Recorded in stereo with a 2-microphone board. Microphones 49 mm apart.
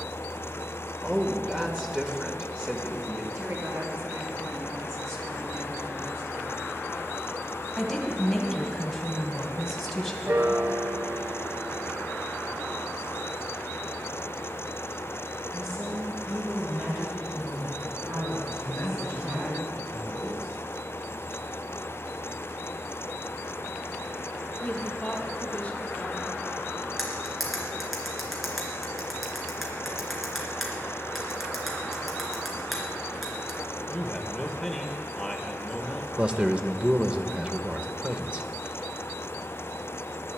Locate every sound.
1.0 s a woman speaking: 20° right (ahead or behind), 1.3 m
3.3 s a woman speaking: 70° right (ahead or behind), 3.5 m
7.8 s a woman speaking: 5° left (ahead or behind), 2.5 m
10.3 s a piano: 60° right (ahead or behind), 0.6 m
15.5 s a woman speaking: 65° right (ahead or behind), 4.5 m
18.5 s a man speaking: 60° left (ahead or behind), 4.5 m
24.6 s a woman speaking: 30° left (ahead or behind), 1.5 m
27.0 s cutlery clinking: centre (ahead or behind), 3 m
33.7 s a man speaking: 5° left (ahead or behind), 1.1 m
36.2 s a man speaking: 25° right (ahead or behind), 0.9 m